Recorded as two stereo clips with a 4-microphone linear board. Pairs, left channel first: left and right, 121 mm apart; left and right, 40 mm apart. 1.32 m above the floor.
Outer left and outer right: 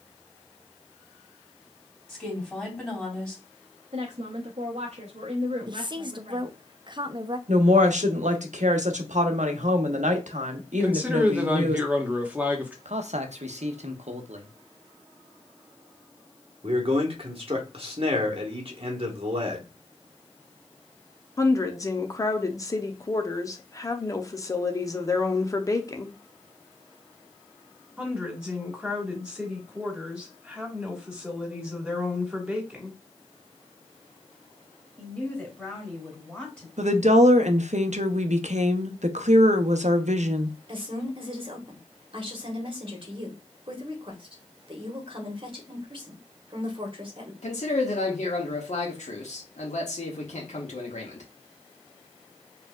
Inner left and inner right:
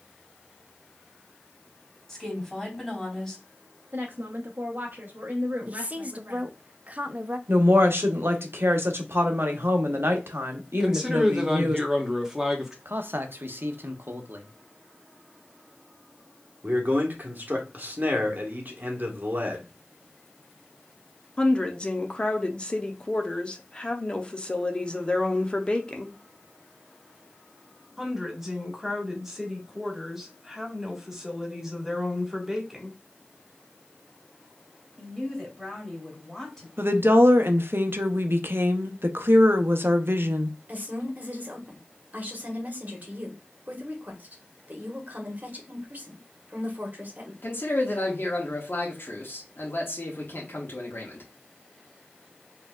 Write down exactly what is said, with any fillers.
Skin fine bananas. The next moment, the four watchers were in the room. He seized the rope, caught me right. No more I shouldn't like to carry such a pot of money home in the night time. Even Consider if that I'm knows. here under a flag of... Cossacks received him coldly. We are going to construct a snare at each end of the lead. Hundreds in crowded city quarters have no facilities of their own for baking. Hundreds in crowded city quarters have no facilities of their own for baking. He knew that Brownie would want to. For the duller and fainter we became, the clearer was our vision. As soon as it is open, I shall send a messenger to you with the request that you will come and fetch it in person from the fortress at... Consider that I'm here under a flag of truce, and let's see if we can't come to an agreement.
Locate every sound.
2.1 s a woman speaking: 10° left (ahead or behind), 3 m
3.9 s a woman speaking: 60° right (ahead or behind), 0.9 m
5.7 s a woman speaking: 40° right (ahead or behind), 0.6 m
7.5 s a woman speaking: 80° right, 1.0 m
10.8 s a man speaking: 10° right (ahead or behind), 1.2 m
12.8 s a man speaking: 70° right (ahead or behind), 0.8 m
16.6 s a man speaking: 50° right (ahead or behind), 1.5 m
21.4 s a woman speaking: 30° left (ahead or behind), 0.7 m
28.0 s a woman speaking: 10° right (ahead or behind), 1.7 m
35.0 s a woman speaking: 10° left (ahead or behind), 3 m
36.8 s a woman speaking: 70° right (ahead or behind), 0.7 m
40.7 s a woman speaking: 45° right (ahead or behind), 1.7 m
47.4 s a man speaking: 75° left (ahead or behind), 1.3 m